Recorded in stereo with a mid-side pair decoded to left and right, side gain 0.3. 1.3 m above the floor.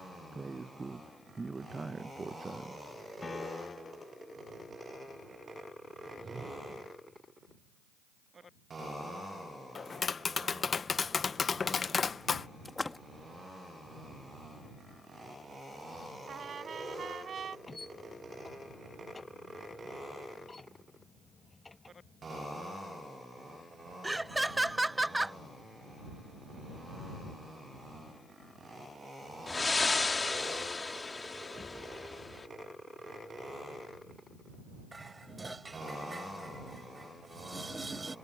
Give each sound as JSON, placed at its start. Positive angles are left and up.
{"t": 0.3, "sound": "a man speaking", "azimuth_deg": -35}
{"t": 3.2, "sound": "a piano", "azimuth_deg": 45}
{"t": 6.1, "sound": "a whoosh", "azimuth_deg": -50}
{"t": 9.8, "sound": "tapping", "azimuth_deg": 55}
{"t": 12.7, "sound": "a splash", "azimuth_deg": 30}
{"t": 16.3, "sound": "a trumpet", "azimuth_deg": -65}
{"t": 17.7, "sound": "a squeak", "azimuth_deg": 35}
{"t": 24.0, "sound": "laughter", "azimuth_deg": -15}
{"t": 29.5, "sound": "breathing", "azimuth_deg": 35}
{"t": 34.9, "sound": "dishes clattering", "azimuth_deg": -30}